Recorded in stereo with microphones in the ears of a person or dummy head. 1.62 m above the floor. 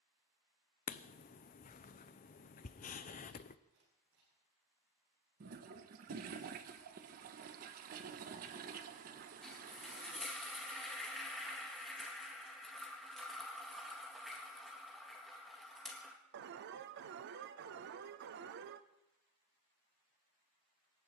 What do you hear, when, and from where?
0.9 s writing: 35° left (ahead or behind), 0.7 m
3.7 s a camera shutter: 70° right (ahead or behind), 9 m
5.4 s a toilet flushing: 50° right (ahead or behind), 1.1 m
9.4 s frying: centre (ahead or behind), 1.7 m
16.3 s an alarm: 50° right (ahead or behind), 0.7 m